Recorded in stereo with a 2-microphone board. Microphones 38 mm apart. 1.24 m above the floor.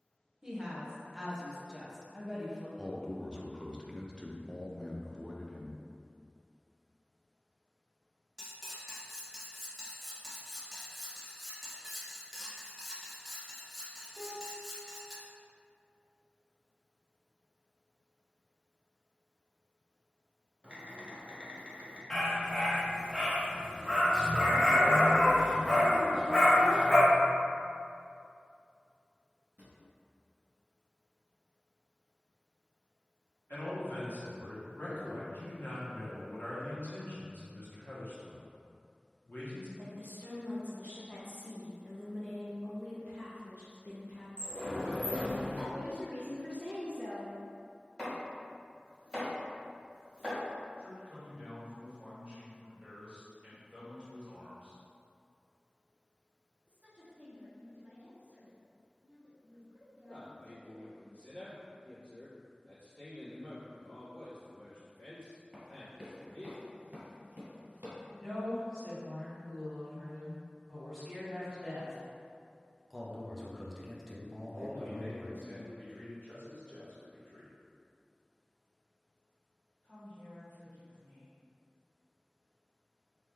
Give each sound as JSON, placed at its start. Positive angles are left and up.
{"t": 0.4, "sound": "a woman speaking", "side_deg": -15, "distance_m": 0.9}
{"t": 2.8, "sound": "a man speaking", "side_deg": 20, "distance_m": 0.6}
{"t": 8.4, "sound": "cutlery clinking", "side_deg": -5, "distance_m": 0.7}
{"t": 14.2, "sound": "a piano", "side_deg": -40, "distance_m": 1.0}
{"t": 20.6, "sound": "typing on a keyboard", "side_deg": -25, "distance_m": 0.8}
{"t": 22.1, "sound": "a dog barking", "side_deg": 15, "distance_m": 1.0}
{"t": 29.6, "sound": "a drawer", "side_deg": -45, "distance_m": 0.7}
{"t": 33.5, "sound": "a man speaking", "side_deg": 55, "distance_m": 1.1}
{"t": 39.8, "sound": "a woman speaking", "side_deg": 50, "distance_m": 0.8}
{"t": 44.4, "sound": "a sliding door", "side_deg": 50, "distance_m": 1.5}
{"t": 45.7, "sound": "a woman speaking", "side_deg": 55, "distance_m": 1.4}
{"t": 48.0, "sound": "chopping", "side_deg": 20, "distance_m": 1.9}
{"t": 50.8, "sound": "a man speaking", "side_deg": -25, "distance_m": 1.6}
{"t": 56.7, "sound": "a woman speaking", "side_deg": -35, "distance_m": 1.4}
{"t": 60.1, "sound": "a man speaking", "side_deg": 45, "distance_m": 1.4}
{"t": 65.5, "sound": "running footsteps", "side_deg": 0, "distance_m": 1.5}
{"t": 68.2, "sound": "a woman speaking", "side_deg": -10, "distance_m": 1.8}
{"t": 72.9, "sound": "a man speaking", "side_deg": -5, "distance_m": 0.7}
{"t": 74.5, "sound": "a man speaking", "side_deg": 80, "distance_m": 1.1}
{"t": 79.8, "sound": "a woman speaking", "side_deg": 50, "distance_m": 2.0}